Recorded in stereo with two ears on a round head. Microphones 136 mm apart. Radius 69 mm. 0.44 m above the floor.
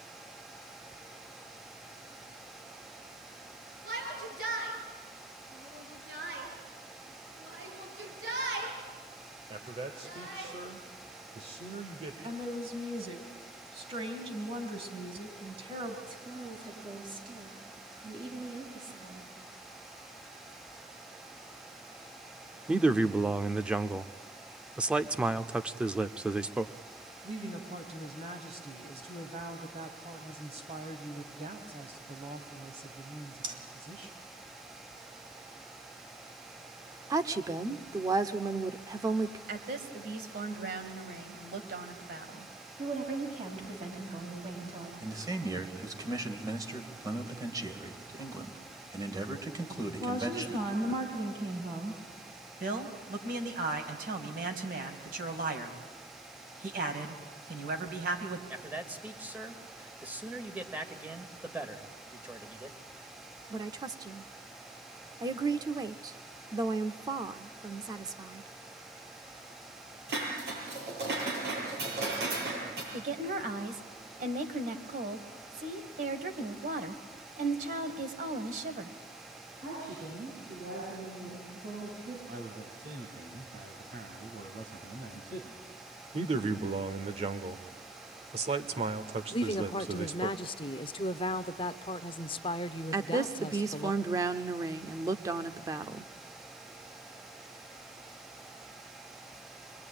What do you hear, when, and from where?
3.9 s a shout: 70° right (ahead or behind), 9 m
9.5 s a man speaking: 40° right (ahead or behind), 1.8 m
12.2 s a woman speaking: 35° right (ahead or behind), 3 m
16.1 s a woman speaking: 30° right (ahead or behind), 6 m
22.7 s a man speaking: 5° right (ahead or behind), 0.7 m
27.2 s a woman speaking: 45° right (ahead or behind), 2.5 m
33.4 s breathing: 35° right (ahead or behind), 3 m
37.1 s a woman speaking: 25° right (ahead or behind), 0.9 m
39.5 s a woman speaking: 65° right (ahead or behind), 2.5 m
42.8 s a woman speaking: 45° right (ahead or behind), 3.5 m
45.0 s a man speaking: 25° right (ahead or behind), 2.5 m
50.0 s a woman speaking: 35° right (ahead or behind), 3 m
52.6 s a man speaking: 60° right (ahead or behind), 3 m
58.5 s a man speaking: 10° right (ahead or behind), 2.5 m
63.5 s a woman speaking: 25° right (ahead or behind), 0.8 m
70.1 s dishes clattering: 80° right, 8.5 m
72.9 s a woman speaking: 55° right (ahead or behind), 2 m
79.6 s a woman speaking: 70° right (ahead or behind), 9.5 m
82.3 s a man speaking: 65° right (ahead or behind), 3 m
86.1 s a man speaking: 45° right (ahead or behind), 1.4 m
89.3 s a woman speaking: 35° left (ahead or behind), 0.9 m
92.9 s a woman speaking: 20° right (ahead or behind), 0.7 m